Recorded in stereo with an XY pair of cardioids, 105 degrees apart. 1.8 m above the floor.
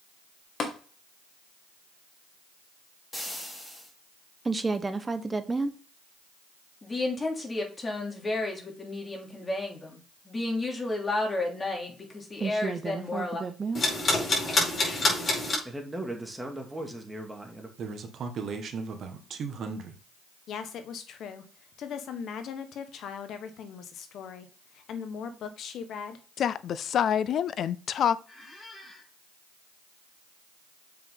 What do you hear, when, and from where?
0.6 s tapping: 45° left, 2 m
3.1 s frying: 15° left, 3.5 m
4.5 s a woman speaking: 20° right, 1.1 m
6.8 s a woman speaking: 25° left, 3 m
12.4 s a woman speaking: 35° right, 0.8 m
13.8 s ticking: 35° left, 4.5 m
15.7 s a man speaking: 10° right, 2 m
17.8 s a man speaking: 55° right, 1.8 m
20.5 s a woman speaking: 70° left, 1.3 m
26.4 s a woman speaking: 60° left, 0.5 m
28.3 s a squeak: 25° left, 3.5 m